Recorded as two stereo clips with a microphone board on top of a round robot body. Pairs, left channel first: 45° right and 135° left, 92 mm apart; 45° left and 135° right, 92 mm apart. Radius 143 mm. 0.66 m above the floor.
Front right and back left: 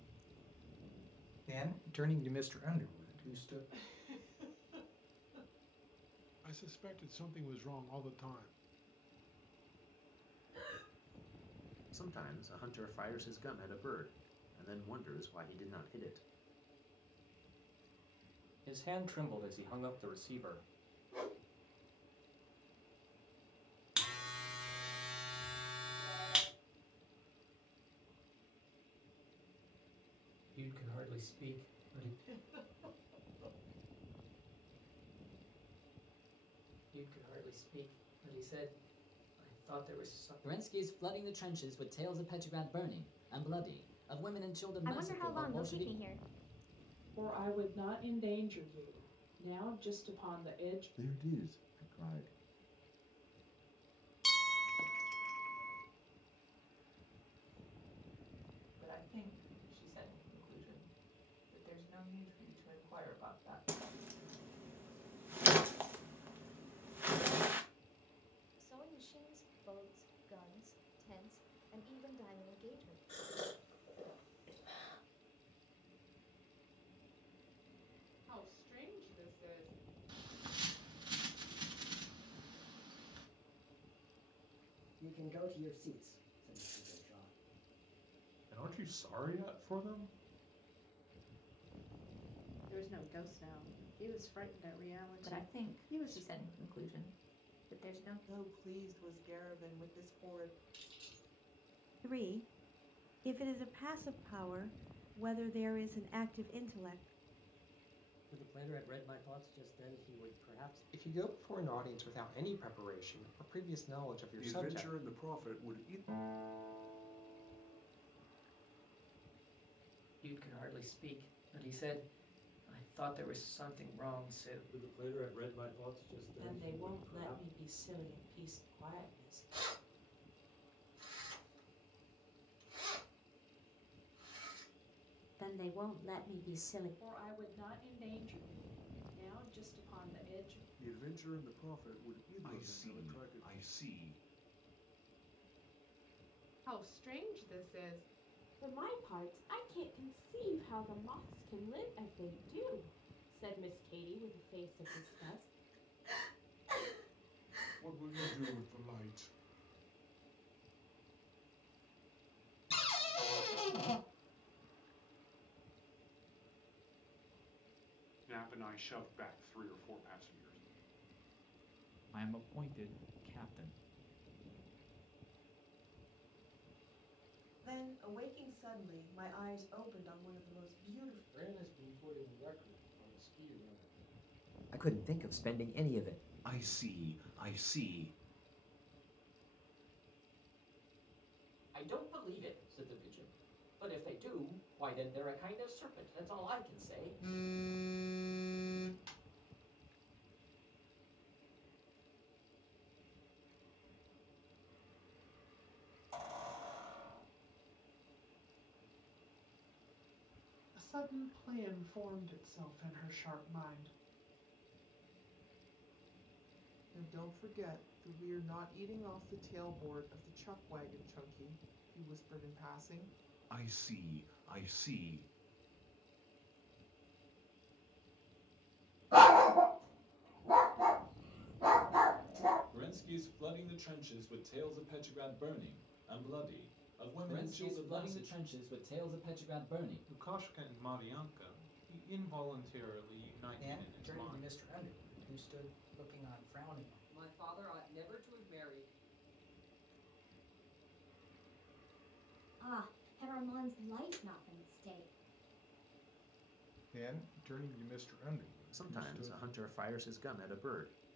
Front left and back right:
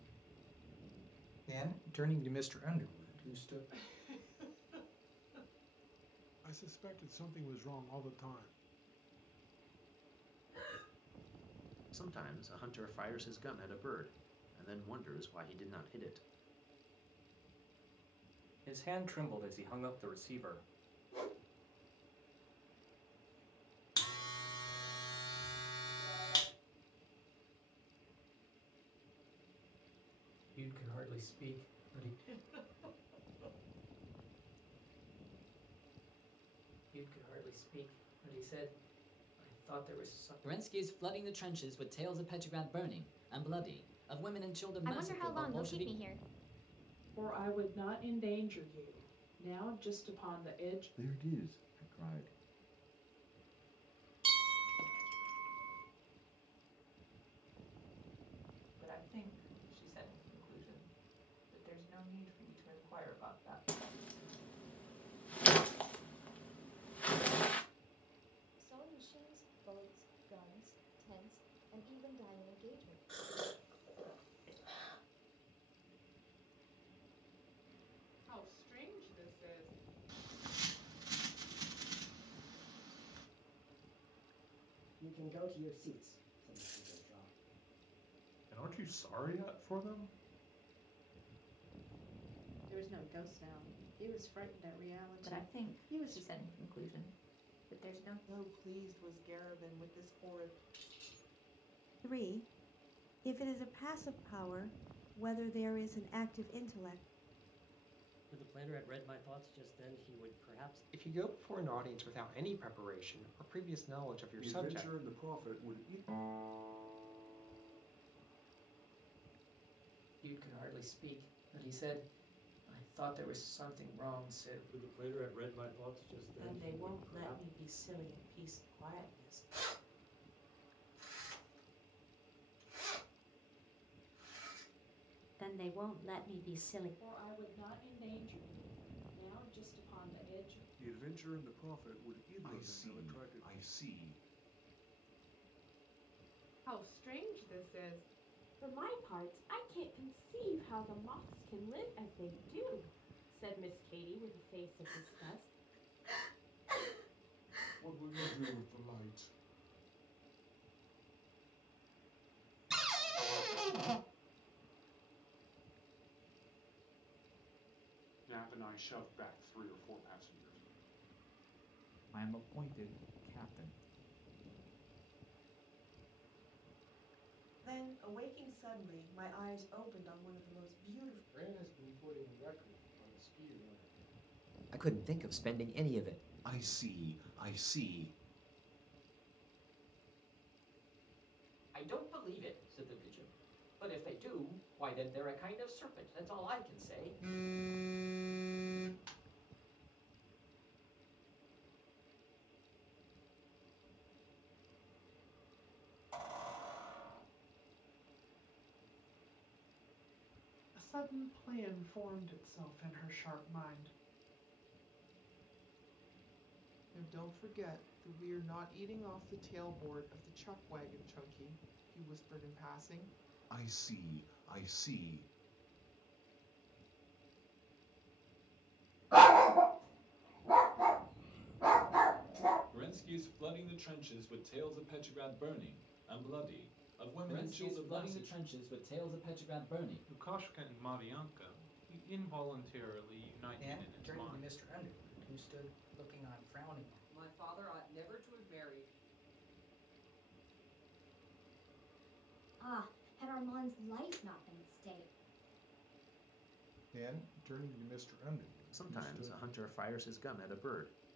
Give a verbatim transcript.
Then, turning to Mister Underwood, who stood I suspected something was wrong all the time. Sometimes a hunter fires his gun at a bird and then wonders why he did not hit it. His hand trembled as he hung up the receiver. Dude could hardly speak, but he... Dude could hardly speak, but he said, I thought there was something... Kerensky's flooding the trenches with tales of Petrograd burning and bloody, of women and children massacred. I wonder how long they'll keep me here. Or I would not endanger you. Now, just upon the edge... There it is, I cried. But I think, she said in conclusion, that there's no need for you to inquire about that. Sewing machines, boats, guns, tents, and even diamond engagements. How strange this is. You can go to your seats, said Mister Bergeron. And aren't you sorry yet for them? There was no ghost now. He was frightened at reality. But I think, he was, she said in conclusion, that there's no... So pleased was Garabin with this horrid... Three, if it is a passive power, whether there is an active intellect. If the planner had read my thoughts just then, he would perhaps... If you go before an audience without any preparation or previous knowledge of your the subject... The adventure and the prophet would... Dude could hardly speak, but he said, I thought there was something wrong, Sue. If the planner had read my thoughts just then... And they won't perhaps... let me be silly in peace and quietness. Then they won't let me be silly. Or I would not endanger you. Now, just upon the edge... The adventure and the prophet would either I see, have attracted... I see. How strange this is. For my part, I can't conceive how the moths can live as they do, said Miss Katie with a face of disgust. What will you do with the light? Knapp and I shoved back three or four passengers. I am appointed captain. Then, awaking suddenly, my eyes opened on one of the most beautiful... Grant has been putting a record on the speed limit. I couldn't think of spending any of it. I see, I see. I don't believe it, said the Regent. But if they do, why then they're a kind of serpent, that's all I can say. A sudden plan formed itself in her sharp mind. Now don't forget that we are not eating off the tailboard of the chuck wagon, Chunky, he whispered in passing. I see, I see. Kerensky is flooding the trenches with tales of Petrograd burning and bloody, of women and children flooding the trenches with tales of Petrograd burning. Lukashka and Marianka, he involuntarily united and, in his turning mind. To Mister Underwood, who stood looking on frowningly. My father ought never to have married. Ah, had Armand's life not been at stake. Then, turning to Mister Underwood. Sometimes a hunter fires his gun at a bird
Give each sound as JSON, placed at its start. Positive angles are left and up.
{"t": 1.5, "sound": "a man speaking", "azimuth_deg": 10, "distance_m": 1.0}
{"t": 3.7, "sound": "a giggle", "azimuth_deg": 145, "distance_m": 1.6}
{"t": 6.4, "sound": "a man speaking", "azimuth_deg": 25, "distance_m": 0.5}
{"t": 10.5, "sound": "breathing", "azimuth_deg": 110, "distance_m": 0.9}
{"t": 11.9, "sound": "a man speaking", "azimuth_deg": -35, "distance_m": 0.7}
{"t": 18.7, "sound": "a man speaking", "azimuth_deg": 160, "distance_m": 0.9}
{"t": 21.1, "sound": "a whoosh", "azimuth_deg": 60, "distance_m": 0.9}
{"t": 24.0, "sound": "a buzzer", "azimuth_deg": 60, "distance_m": 0.9}
{"t": 30.6, "sound": "a man speaking", "azimuth_deg": 120, "distance_m": 2.0}
{"t": 32.2, "sound": "a giggle", "azimuth_deg": 120, "distance_m": 1.4}
{"t": 36.9, "sound": "a man speaking", "azimuth_deg": 110, "distance_m": 1.8}
{"t": 40.4, "sound": "a man speaking", "azimuth_deg": -40, "distance_m": 0.8}
{"t": 44.9, "sound": "a woman speaking", "azimuth_deg": -30, "distance_m": 0.6}
{"t": 47.2, "sound": "a woman speaking", "azimuth_deg": 145, "distance_m": 2.5}
{"t": 51.0, "sound": "a man speaking", "azimuth_deg": -20, "distance_m": 0.6}
{"t": 54.2, "sound": "a bell", "azimuth_deg": -135, "distance_m": 0.6}
{"t": 58.8, "sound": "a woman speaking", "azimuth_deg": 150, "distance_m": 2.5}
{"t": 63.7, "sound": "a whoosh", "azimuth_deg": 100, "distance_m": 0.7}
{"t": 68.6, "sound": "a woman speaking", "azimuth_deg": -130, "distance_m": 0.9}
{"t": 73.1, "sound": "a gasp", "azimuth_deg": -40, "distance_m": 0.6}
{"t": 78.3, "sound": "a woman speaking", "azimuth_deg": 130, "distance_m": 2.5}
{"t": 80.1, "sound": "a bird", "azimuth_deg": 175, "distance_m": 0.5}
{"t": 85.0, "sound": "a man speaking", "azimuth_deg": -175, "distance_m": 1.4}
{"t": 86.5, "sound": "a dropped coin", "azimuth_deg": 145, "distance_m": 1.9}
{"t": 88.5, "sound": "a man speaking", "azimuth_deg": 100, "distance_m": 0.9}
{"t": 92.7, "sound": "a woman speaking", "azimuth_deg": -95, "distance_m": 0.8}
{"t": 95.2, "sound": "a woman speaking", "azimuth_deg": 0, "distance_m": 0.8}
{"t": 98.3, "sound": "a woman speaking", "azimuth_deg": -175, "distance_m": 1.1}
{"t": 100.7, "sound": "keys jangling", "azimuth_deg": 115, "distance_m": 1.5}
{"t": 102.0, "sound": "a woman speaking", "azimuth_deg": 85, "distance_m": 0.6}
{"t": 108.3, "sound": "a man speaking", "azimuth_deg": -45, "distance_m": 0.7}
{"t": 110.9, "sound": "a man speaking", "azimuth_deg": -60, "distance_m": 0.7}
{"t": 114.4, "sound": "a man speaking", "azimuth_deg": -135, "distance_m": 0.8}
{"t": 116.1, "sound": "a guitar", "azimuth_deg": 140, "distance_m": 0.7}
{"t": 120.2, "sound": "a man speaking", "azimuth_deg": -115, "distance_m": 1.2}
{"t": 124.7, "sound": "a man speaking", "azimuth_deg": -65, "distance_m": 1.4}
{"t": 126.4, "sound": "a woman speaking", "azimuth_deg": 165, "distance_m": 1.6}
{"t": 129.5, "sound": "keys jangling", "azimuth_deg": 160, "distance_m": 2.5}
{"t": 135.4, "sound": "a woman speaking", "azimuth_deg": -20, "distance_m": 0.8}
{"t": 137.0, "sound": "a woman speaking", "azimuth_deg": 45, "distance_m": 0.9}
{"t": 140.8, "sound": "a man speaking", "azimuth_deg": -35, "distance_m": 0.7}
{"t": 142.4, "sound": "a man speaking", "azimuth_deg": 0, "distance_m": 1.1}
{"t": 146.7, "sound": "a woman speaking", "azimuth_deg": 75, "distance_m": 1.0}
{"t": 148.6, "sound": "a woman speaking", "azimuth_deg": -20, "distance_m": 0.8}
{"t": 154.8, "sound": "crying", "azimuth_deg": 150, "distance_m": 1.2}
{"t": 157.8, "sound": "a man speaking", "azimuth_deg": 50, "distance_m": 1.1}
{"t": 162.7, "sound": "a cupboard door", "azimuth_deg": -50, "distance_m": 0.5}
{"t": 168.3, "sound": "a man speaking", "azimuth_deg": 30, "distance_m": 1.0}
{"t": 172.1, "sound": "a man speaking", "azimuth_deg": 35, "distance_m": 0.6}
{"t": 177.6, "sound": "a woman speaking", "azimuth_deg": 170, "distance_m": 1.6}
{"t": 181.3, "sound": "a man speaking", "azimuth_deg": 155, "distance_m": 2.5}
{"t": 184.7, "sound": "a man speaking", "azimuth_deg": -55, "distance_m": 0.5}
{"t": 186.4, "sound": "a man speaking", "azimuth_deg": -165, "distance_m": 0.7}
{"t": 191.7, "sound": "a man speaking", "azimuth_deg": 125, "distance_m": 2.0}
{"t": 197.2, "sound": "a phone buzzing", "azimuth_deg": -60, "distance_m": 0.7}
{"t": 199.1, "sound": "a ringtone", "azimuth_deg": 155, "distance_m": 1.7}
{"t": 203.8, "sound": "a squeak", "azimuth_deg": 150, "distance_m": 1.9}
{"t": 210.8, "sound": "a woman speaking", "azimuth_deg": 110, "distance_m": 1.5}
{"t": 216.9, "sound": "a woman speaking", "azimuth_deg": 145, "distance_m": 0.9}
{"t": 223.5, "sound": "a man speaking", "azimuth_deg": 80, "distance_m": 0.7}
{"t": 229.1, "sound": "a dog barking", "azimuth_deg": 145, "distance_m": 2.0}
{"t": 232.7, "sound": "a man speaking", "azimuth_deg": 150, "distance_m": 1.4}
{"t": 237.3, "sound": "a man speaking", "azimuth_deg": 110, "distance_m": 0.9}
{"t": 240.1, "sound": "a man speaking", "azimuth_deg": 160, "distance_m": 1.0}
{"t": 243.6, "sound": "a man speaking", "azimuth_deg": 150, "distance_m": 2.0}
{"t": 247.1, "sound": "a woman speaking", "azimuth_deg": 170, "distance_m": 2.0}
{"t": 252.6, "sound": "a woman speaking", "azimuth_deg": 135, "distance_m": 2.0}
{"t": 254.1, "sound": "breaking glass", "azimuth_deg": 140, "distance_m": 2.0}
{"t": 256.9, "sound": "a man speaking", "azimuth_deg": -115, "distance_m": 0.6}
{"t": 258.7, "sound": "a man speaking", "azimuth_deg": 90, "distance_m": 0.6}